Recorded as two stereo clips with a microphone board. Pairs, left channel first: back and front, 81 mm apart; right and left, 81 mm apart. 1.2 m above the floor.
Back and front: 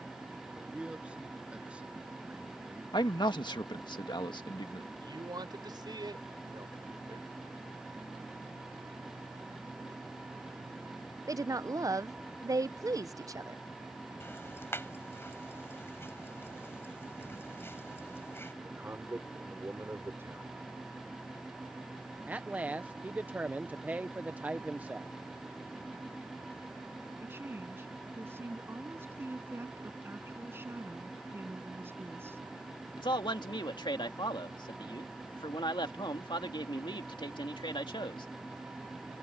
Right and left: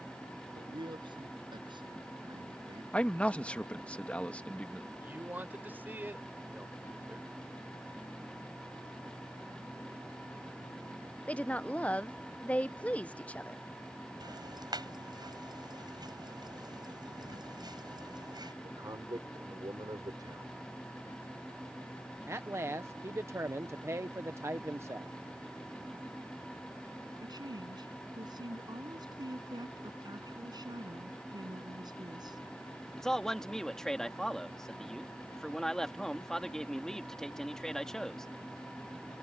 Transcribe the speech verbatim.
I'm not a serpent, said Alice indignantly. You wanted to see it? No. They did not love, they pleased each other. Convict and woman of the town. At last, he determined to pay for the type himself. The change, which seemed almost the effect of actual shadow, came as this. It's all one to me what trade I follow, said the youth, for when I left home, Father gave me leave to take to any trade I chose.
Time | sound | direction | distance
0.5 | a man speaking | 75° left | ?
2.9 | a man speaking | 165° right | ?
5.0 | a man speaking | 25° left | ?
11.3 | a woman speaking | 20° right | ?
14.2 | ticking | 120° left | ?
18.6 | a man speaking | 60° left | ?
22.3 | a man speaking | 60° left | ?
27.2 | a woman speaking | 60° left | ?
33.0 | a man speaking | 170° right | ?